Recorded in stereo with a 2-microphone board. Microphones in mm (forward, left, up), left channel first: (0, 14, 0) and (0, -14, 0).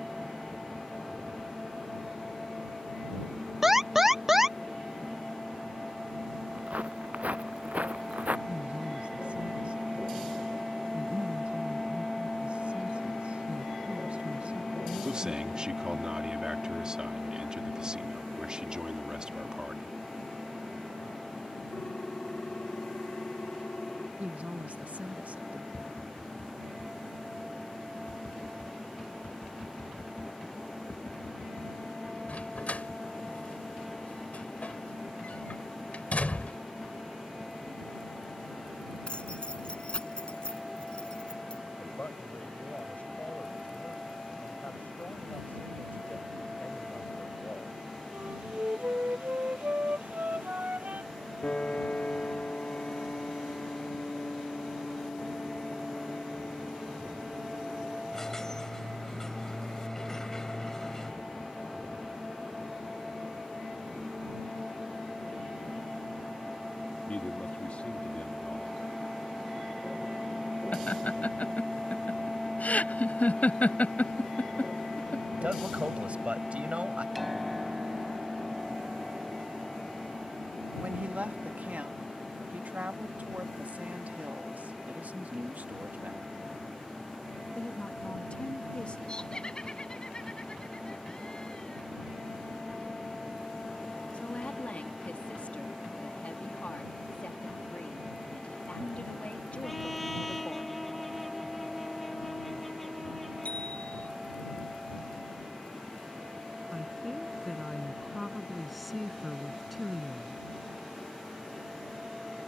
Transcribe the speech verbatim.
Saying, she called Nadia back to her side and entered the casino, where she joined the rest of our party. He was always the saddest of them. Neither must we seem to them at all. It does look hopeless, but do you know? I... When he left the camp, he traveled toward the sand hills, Edison's new storage bag. They had not gone ten paces. So at length his sister, with a heavy heart, set him free, and bounded away joyfully to the fort. I think that I'm probably safer with Tyrion.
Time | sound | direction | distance
3.6 | an alarm | 15° right (ahead or behind) | ?
6.5 | footsteps | 65° right (ahead or behind) | ?
8.5 | a woman speaking | 45° right (ahead or behind) | ?
15.0 | a man speaking | 35° right (ahead or behind) | ?
21.7 | a ringtone | 65° left (ahead or behind) | ?
24.2 | a woman speaking | 65° right (ahead or behind) | ?
25.7 | tapping | 65° left (ahead or behind) | ?
32.3 | a dog barking | 70° left (ahead or behind) | ?
39.1 | keys jangling | 40° left (ahead or behind) | ?
41.8 | a man speaking | 90° left | ?
48.1 | a flute | 85° right | ?
51.4 | a piano | 55° left (ahead or behind) | ?
58.1 | a squeak | 20° left (ahead or behind) | ?
67.1 | a man speaking | 55° left (ahead or behind) | ?
70.7 | laughter | 65° left (ahead or behind) | ?
75.3 | a man speaking | 55° right (ahead or behind) | ?
77.2 | a piano | 5° right (ahead or behind) | ?
80.8 | a woman speaking | 80° right | ?
84.9 | a man speaking | 90° right | ?
87.5 | a woman speaking | 45° left (ahead or behind) | ?
89.1 | laughter | 35° left (ahead or behind) | ?
94.1 | a woman speaking | 65° left (ahead or behind) | ?
99.6 | a trumpet | centre (ahead or behind) | ?
103.5 | a bicycle bell | 60° left (ahead or behind) | ?
106.7 | a woman speaking | 5° right (ahead or behind) | ?